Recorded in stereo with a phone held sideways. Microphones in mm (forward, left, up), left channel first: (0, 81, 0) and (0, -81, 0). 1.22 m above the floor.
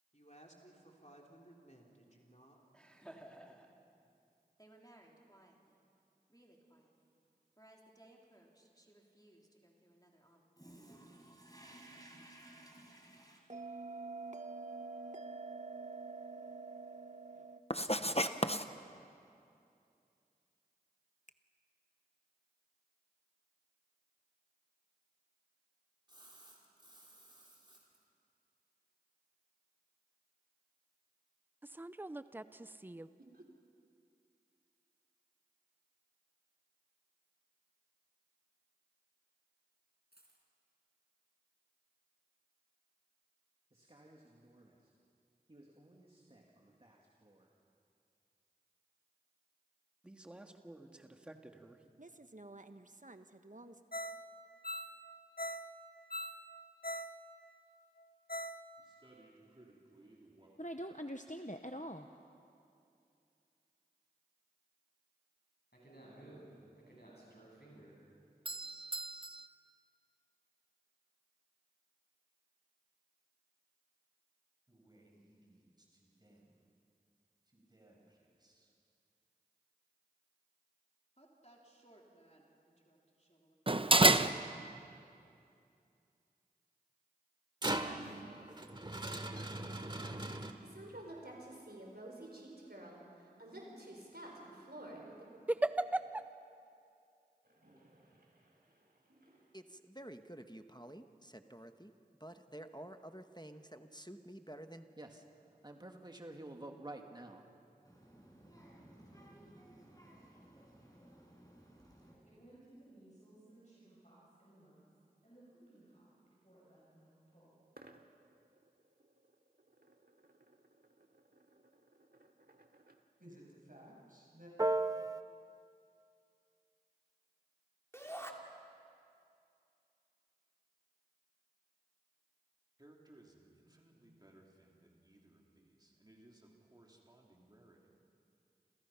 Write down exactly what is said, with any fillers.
You asked me for five hundred men, did you not? They were married quietly, really quietly, for as the day approached, she refused to go through another army. Sandro looked up to see. The sky was enormous. He was only a speck on the vast floor. These last words had affected her. Missus Noah and your sons had long... He studied critically what... But I don't understand it at all. I cannot move. I cannot stir a finger. The way leads to them, to their place. Cut that short, man, interrupted Shovelwing. Sandra looked up to see a rosy-cheeked girl, a little too stout to the floor. It's very good of you, Polly, said Dorothy, but there are other things that would suit me better than... Yes, I'm perfectly sure he will vote right now. Is it the fact that... Character is an infinitely better thing than either of these, and it is of corresponding rarity.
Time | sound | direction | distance
0.1 | a woman speaking | 45° left (ahead or behind) | 3.5 m
2.7 | laughter | 5° left (ahead or behind) | 3 m
4.6 | a woman speaking | 25° left (ahead or behind) | 3.5 m
10.6 | a toilet flushing | 20° left (ahead or behind) | 3.5 m
13.5 | a bell | 45° right (ahead or behind) | 1.0 m
17.7 | writing | 40° left (ahead or behind) | 0.7 m
21.3 | a finger snap | 45° left (ahead or behind) | 0.8 m
26.1 | a splash | 30° right (ahead or behind) | 3.5 m
31.6 | a woman speaking | 10° right (ahead or behind) | 0.6 m
33.2 | laughter | 65° right (ahead or behind) | 3.5 m
40.1 | a dropped coin | 75° left (ahead or behind) | 3.5 m
43.7 | a man speaking | 35° right (ahead or behind) | 2.5 m
50.0 | a man speaking | 5° right (ahead or behind) | 1.6 m
52.0 | a woman speaking | 50° right (ahead or behind) | 1.2 m
53.9 | a ringtone | 65° left (ahead or behind) | 1.2 m
58.8 | a man speaking | 30° right (ahead or behind) | 3.5 m
60.6 | a woman speaking | 50° left (ahead or behind) | 0.8 m
65.7 | a man speaking | 75° left (ahead or behind) | 10 m
68.5 | a doorbell | 30° right (ahead or behind) | 0.7 m
74.7 | a man speaking | 25° right (ahead or behind) | 5.5 m
81.2 | a woman speaking | 40° left (ahead or behind) | 3 m
83.7 | a door slam | 35° right (ahead or behind) | 0.7 m
87.6 | a rattle | 30° right (ahead or behind) | 1.4 m
90.6 | a woman speaking | 75° right (ahead or behind) | 5 m
95.5 | a giggle | 10° right (ahead or behind) | 0.6 m
97.4 | a splash | 65° right (ahead or behind) | 6.5 m
99.5 | a man speaking | 25° left (ahead or behind) | 1.1 m
105.0 | a man speaking | 25° right (ahead or behind) | 2 m
107.8 | a child speaking | 25° left (ahead or behind) | 7 m
112.2 | a woman speaking | 45° left (ahead or behind) | 7.5 m
117.8 | a dropped coin | 65° right (ahead or behind) | 1.5 m
123.2 | a woman speaking | 55° right (ahead or behind) | 6.5 m
124.6 | a piano | 20° right (ahead or behind) | 0.7 m
127.9 | a shout | 15° left (ahead or behind) | 3 m
132.8 | a man speaking | 25° right (ahead or behind) | 3.5 m